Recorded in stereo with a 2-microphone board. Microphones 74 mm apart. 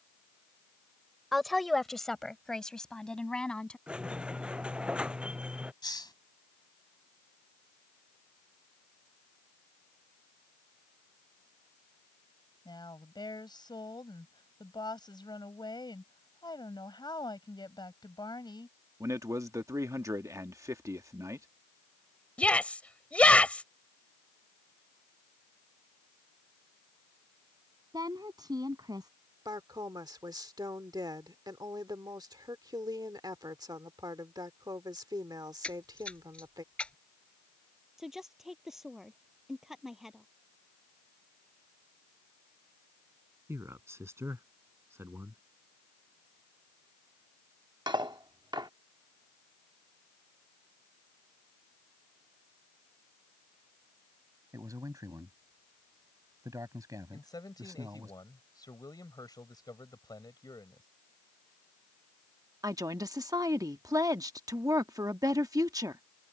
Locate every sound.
1.3 s a woman speaking: centre (ahead or behind); by 3.8 s 15° left (ahead or behind)
3.9 s a squeak: 15° right (ahead or behind)
5.8 s a hiss: 75° left (ahead or behind)
12.7 s a woman speaking: 80° left
19.0 s a man speaking: 45° right (ahead or behind)
22.4 s a shout: 15° left (ahead or behind)
27.9 s a woman speaking: 65° right (ahead or behind)
29.4 s a woman speaking: 65° right (ahead or behind)
35.6 s a splash: 15° left (ahead or behind)
38.0 s a woman speaking: 5° right (ahead or behind)
43.5 s a man speaking: 35° right (ahead or behind)
47.9 s cutlery clinking: 75° right (ahead or behind)
54.5 s a man speaking: 50° right (ahead or behind)
57.1 s a man speaking: 60° left (ahead or behind)
62.6 s a woman speaking: 55° right (ahead or behind)